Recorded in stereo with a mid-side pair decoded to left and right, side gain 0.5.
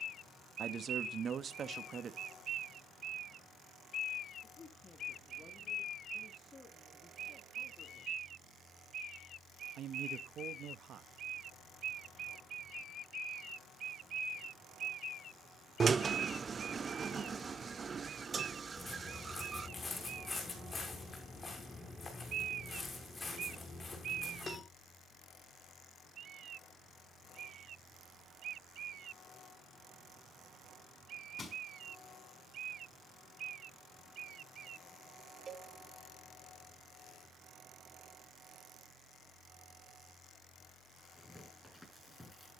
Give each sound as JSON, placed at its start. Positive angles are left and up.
{"t": 0.6, "sound": "a man speaking", "azimuth_deg": -45, "distance_m": 1.4}
{"t": 4.4, "sound": "a man speaking", "azimuth_deg": 30, "distance_m": 2.0}
{"t": 9.8, "sound": "a man speaking", "azimuth_deg": -60, "distance_m": 0.9}
{"t": 15.8, "sound": "a drill", "azimuth_deg": -35, "distance_m": 0.5}
{"t": 18.8, "sound": "footsteps", "azimuth_deg": 25, "distance_m": 6.5}
{"t": 24.5, "sound": "a cowbell", "azimuth_deg": 35, "distance_m": 1.2}
{"t": 31.4, "sound": "crushing", "azimuth_deg": 35, "distance_m": 5.0}
{"t": 35.5, "sound": "a cowbell", "azimuth_deg": -40, "distance_m": 2.0}
{"t": 41.1, "sound": "tearing paper", "azimuth_deg": 0, "distance_m": 7.0}